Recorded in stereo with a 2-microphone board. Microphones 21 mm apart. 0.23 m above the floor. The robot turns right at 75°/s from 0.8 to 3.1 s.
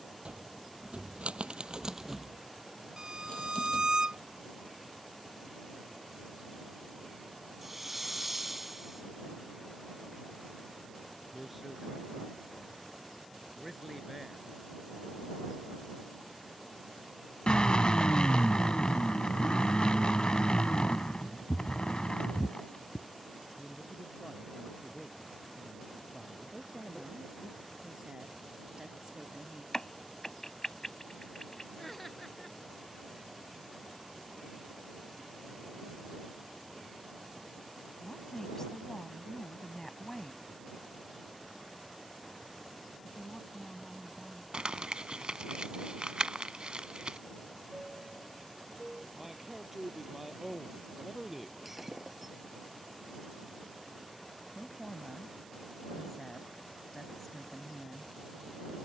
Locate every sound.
0.2 s a cupboard door: 65° right (ahead or behind); by 3.9 s 55° left (ahead or behind)
3.0 s a violin: 35° right (ahead or behind); by 4.2 s 40° right (ahead or behind)
7.6 s a hiss: 15° right (ahead or behind)
11.3 s a man speaking: 5° right (ahead or behind)
13.6 s a man speaking: 5° right (ahead or behind)
17.5 s a drill: 50° left (ahead or behind)
23.5 s a man speaking: 15° left (ahead or behind)
26.5 s a woman speaking: 55° right (ahead or behind)
29.7 s a crack: 25° left (ahead or behind)
31.8 s laughter: 10° left (ahead or behind)
38.0 s a woman speaking: 20° left (ahead or behind)
43.0 s a woman speaking: 25° left (ahead or behind)
44.5 s crumpling: 55° right (ahead or behind)
47.7 s a chime: 35° right (ahead or behind)
49.1 s a man speaking: 15° right (ahead or behind)
51.6 s breaking glass: 10° right (ahead or behind)
54.5 s a woman speaking: 10° left (ahead or behind)